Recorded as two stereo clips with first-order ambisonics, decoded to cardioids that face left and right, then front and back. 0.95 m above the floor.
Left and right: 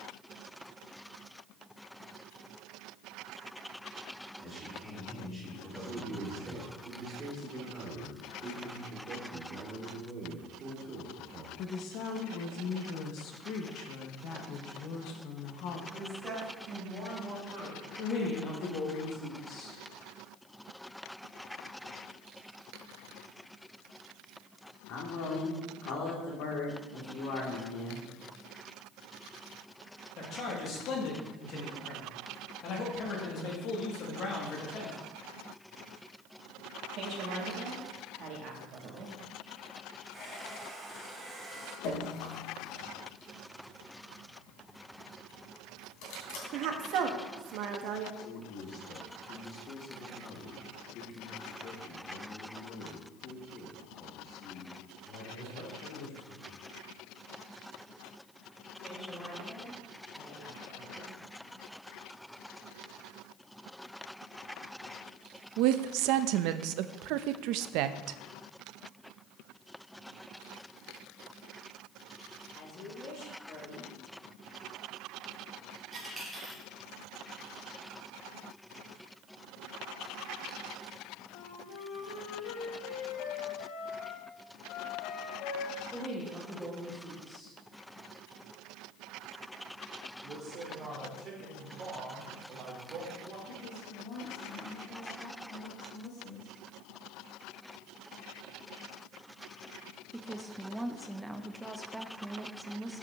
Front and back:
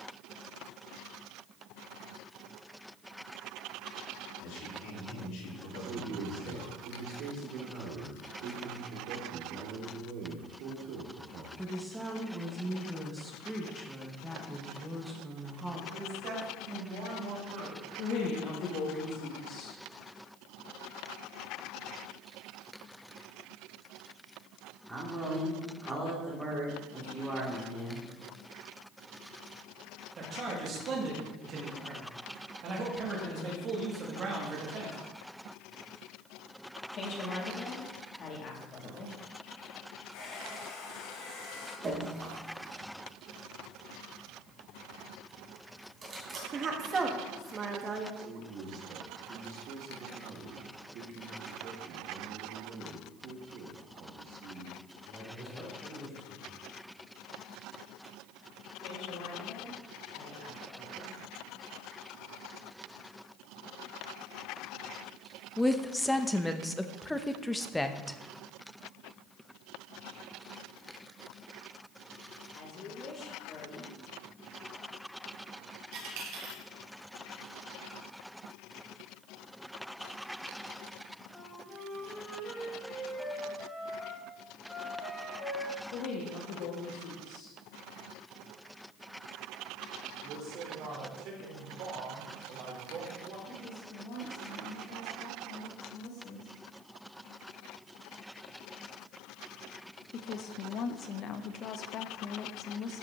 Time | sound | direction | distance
4.4 | a man speaking | straight ahead | 5.5 m
5.8 | a man speaking | 150° right | 2 m
11.6 | a woman speaking | 95° left | 1.2 m
15.9 | a woman speaking | 150° right | 4.5 m
18.0 | a woman speaking | 40° left | 1.6 m
24.9 | a man speaking | 95° left | 2.5 m
30.2 | a man speaking | 130° left | 2 m
36.9 | a woman speaking | 55° right | 2 m
40.1 | a hair dryer | 15° right | 3 m
41.8 | dripping | 115° left | 3 m
46.5 | a woman speaking | 115° right | 1.3 m
48.2 | a man speaking | 140° left | 1.6 m
55.0 | a man speaking | 80° left | 4.5 m
58.8 | a woman speaking | 20° left | 4.5 m
65.6 | a woman speaking | 85° right | 0.5 m
72.5 | a woman speaking | 50° left | 2.5 m
75.9 | a dropped coin | 175° right | 4 m
81.3 | a flute | 85° left | 2.5 m
85.9 | a woman speaking | 5° right | 1.6 m
90.2 | a man speaking | 150° right | 3.5 m
93.5 | a woman speaking | 45° left | 5 m
100.1 | a woman speaking | 10° right | 0.6 m